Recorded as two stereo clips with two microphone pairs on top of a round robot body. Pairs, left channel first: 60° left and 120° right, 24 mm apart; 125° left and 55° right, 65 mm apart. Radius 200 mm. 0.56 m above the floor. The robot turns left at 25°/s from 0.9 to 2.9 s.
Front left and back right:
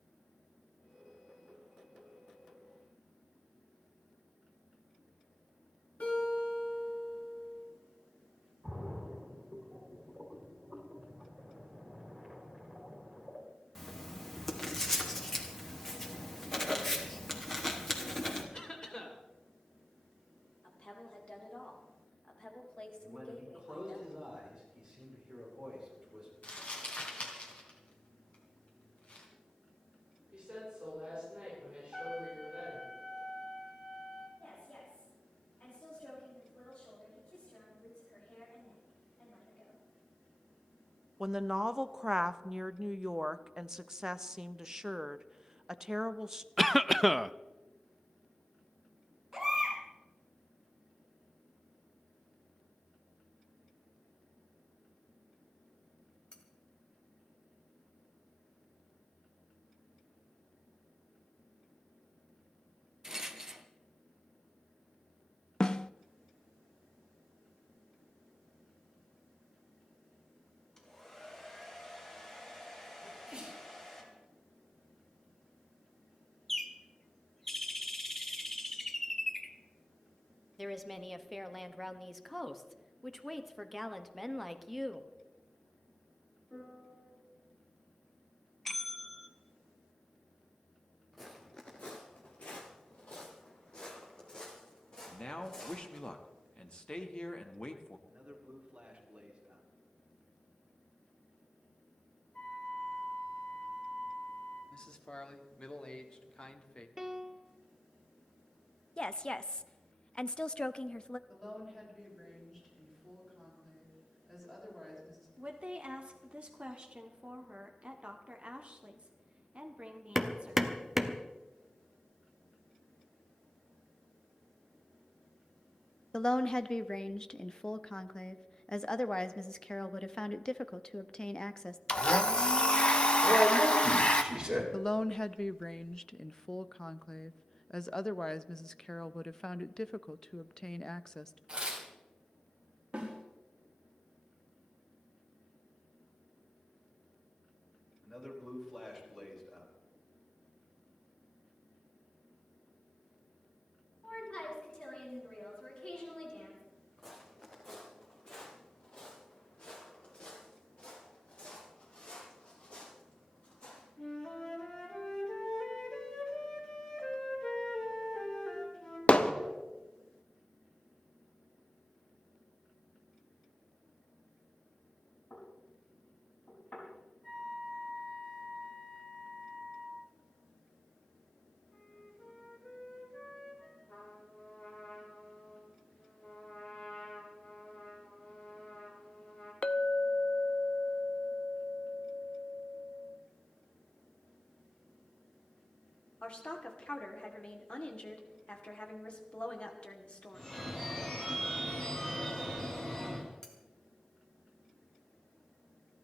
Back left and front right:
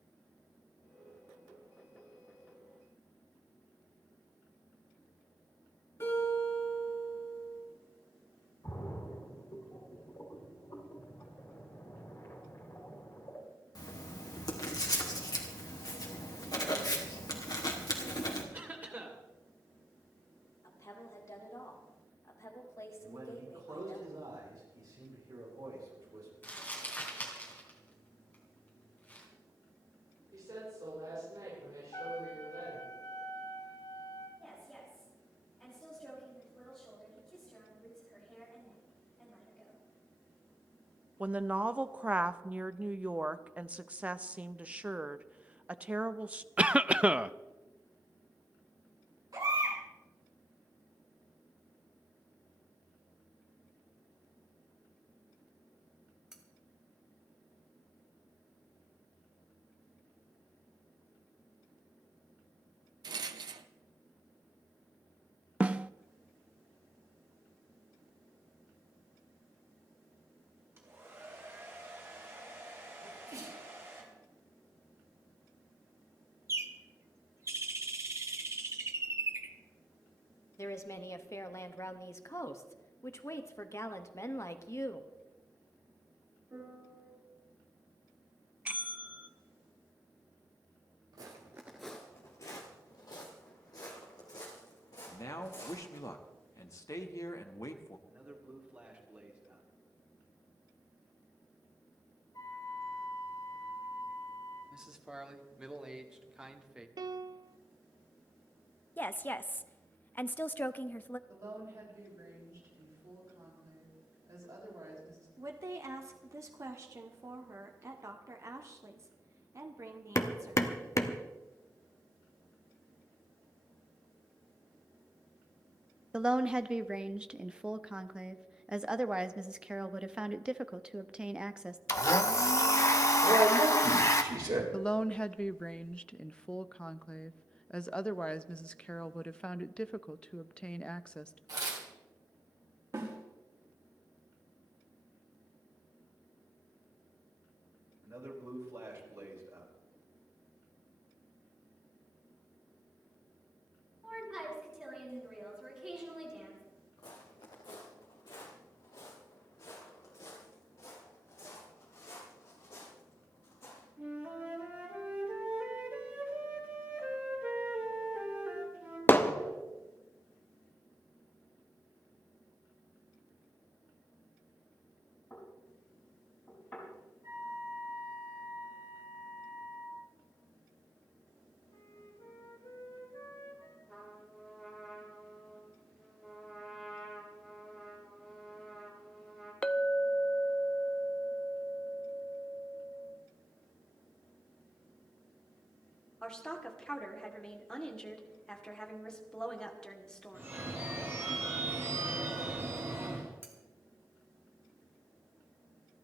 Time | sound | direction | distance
6.0 | a guitar | 75° left | 8 m
8.6 | a splash | 165° left | 3 m
13.8 | writing | 135° left | 2.5 m
18.5 | a cough | 5° left | 3 m
20.6 | a woman speaking | 90° left | 4 m
23.0 | a man speaking | 55° right | 9 m
26.4 | crumpling | 60° left | 3 m
30.3 | a woman speaking | 75° right | 9.5 m
31.9 | a trumpet | 125° left | 5 m
34.4 | a woman speaking | 40° left | 6 m
41.2 | a woman speaking | 75° right | 0.9 m
46.6 | a cough | 20° right | 0.6 m
49.3 | a baby crying | 40° right | 5 m
56.3 | cutlery clinking | 25° left | 2 m
63.0 | a rattle | 50° right | 0.5 m
65.6 | a snare drum | 10° left | 0.5 m
70.8 | a hair dryer | 10° right | 3.5 m
73.0 | a sneeze | 75° right | 4.5 m
76.5 | a bird | 15° right | 1.2 m
80.6 | a woman speaking | 145° left | 1.6 m
86.5 | a piano | 5° right | 7 m
88.7 | a bell | 15° right | 1.2 m
91.1 | footsteps | 30° right | 0.9 m
95.1 | a man speaking | 95° left | 1.4 m
98.1 | a man speaking | 120° right | 2.5 m
102.3 | a flute | 105° left | 9 m
104.7 | a man speaking | 20° left | 1.7 m
107.0 | a piano | 45° right | 0.5 m
109.0 | a woman speaking | 70° left | 0.9 m
111.3 | a woman speaking | 25° right | 6.5 m
115.4 | a woman speaking | 95° right | 1.7 m
120.2 | hammering | 160° left | 1.1 m
126.1 | a woman speaking | 15° left | 1.1 m
131.9 | a blender | 85° left | 1.1 m
133.2 | a man speaking | 70° right | 4 m
134.7 | a woman speaking | 55° left | 0.8 m
141.5 | tearing paper | 80° right | 3.5 m
142.9 | a snare drum | 85° right | 5 m
148.0 | a man speaking | 20° right | 4.5 m
154.0 | a woman speaking | 20° left | 7 m
157.0 | footsteps | 135° left | 2.5 m
164.0 | a flute | 5° left | 3 m
169.1 | hammering | 65° left | 1.1 m
175.3 | knocking | 60° left | 6 m
177.2 | a flute | 15° right | 3.5 m
181.7 | a flute | 130° left | 3 m
183.9 | a trumpet | 35° left | 7.5 m
189.6 | a clink | 45° left | 0.7 m
196.2 | a woman speaking | 45° left | 2.5 m
200.3 | a phone ringing | 10° right | 6.5 m
203.4 | cutlery clinking | straight ahead | 2 m